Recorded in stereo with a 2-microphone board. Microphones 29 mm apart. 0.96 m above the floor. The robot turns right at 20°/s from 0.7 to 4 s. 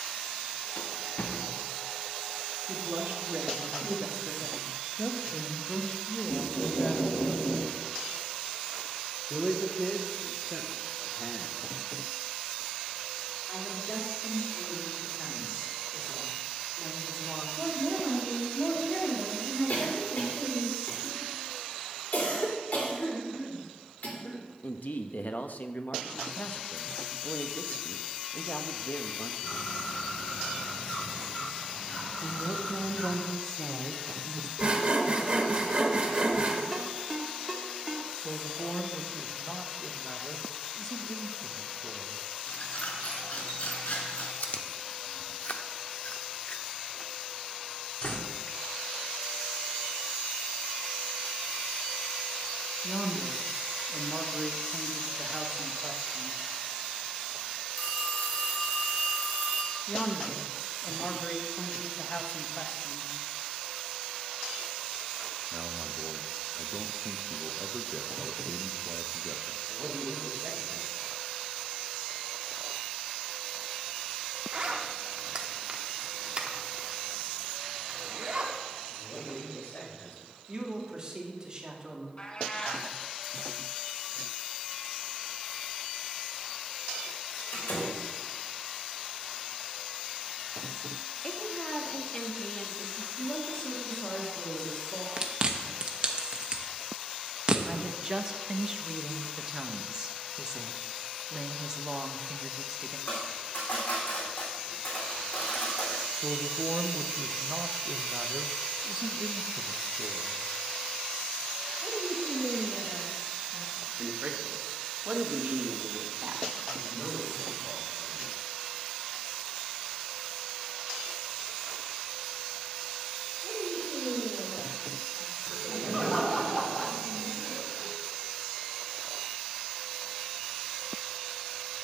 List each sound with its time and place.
0.8 s a rattle: 60° left (ahead or behind), 0.6 m; by 1.7 s 70° left (ahead or behind), 0.6 m
2.7 s a woman speaking: 65° right (ahead or behind), 1.8 m; by 4.7 s 70° right (ahead or behind), 1.8 m
5.0 s a woman speaking: 20° left (ahead or behind), 1.2 m
6.3 s knocking: 75° left (ahead or behind), 4 m
9.3 s a man speaking: 5° left (ahead or behind), 0.9 m
13.5 s a woman speaking: 55° left (ahead or behind), 2.5 m
17.6 s a woman speaking: 75° left (ahead or behind), 4 m
19.7 s a cough: 65° left (ahead or behind), 3 m
24.6 s a man speaking: 65° left (ahead or behind), 0.7 m
29.4 s a bird: 65° left (ahead or behind), 4.5 m
32.2 s a woman speaking: 15° left (ahead or behind), 0.8 m
34.6 s sawing: 40° right (ahead or behind), 1.1 m
36.7 s a ringtone: 5° right (ahead or behind), 1.5 m
38.2 s a man speaking: 25° left (ahead or behind), 0.9 m
42.5 s a squeak: 50° left (ahead or behind), 3 m
44.4 s chewing: 50° left (ahead or behind), 0.7 m
48.0 s a door slam: 45° left (ahead or behind), 1.2 m
52.8 s a man speaking: 5° left (ahead or behind), 0.7 m
57.8 s a phone ringing: 80° left, 3 m
59.9 s a man speaking: 60° left (ahead or behind), 1.0 m
65.5 s a man speaking: 50° right (ahead or behind), 0.5 m
69.7 s a man speaking: 55° right (ahead or behind), 1.3 m
74.5 s a zipper: 40° right (ahead or behind), 1.1 m
79.0 s a man speaking: 75° left (ahead or behind), 4.5 m
80.5 s a man speaking: 30° right (ahead or behind), 2.0 m
82.2 s a cat meowing: 30° left (ahead or behind), 1.2 m
87.5 s a door slam: 80° left, 3 m
91.2 s a woman speaking: 25° left (ahead or behind), 1.2 m
93.2 s a woman speaking: 70° left (ahead or behind), 1.8 m
95.2 s chewing: 30° right (ahead or behind), 1.0 m
97.7 s a woman speaking: 20° right (ahead or behind), 0.8 m
103.1 s a dropped coin: 75° left (ahead or behind), 4.5 m
106.2 s a man speaking: 30° right (ahead or behind), 0.7 m
111.8 s a woman speaking: 40° left (ahead or behind), 1.4 m
114.0 s a man speaking: 60° right (ahead or behind), 1.2 m
116.8 s a man speaking: 80° left, 4 m
123.4 s a woman speaking: 55° left (ahead or behind), 2.5 m
125.5 s laughter: 10° left (ahead or behind), 2 m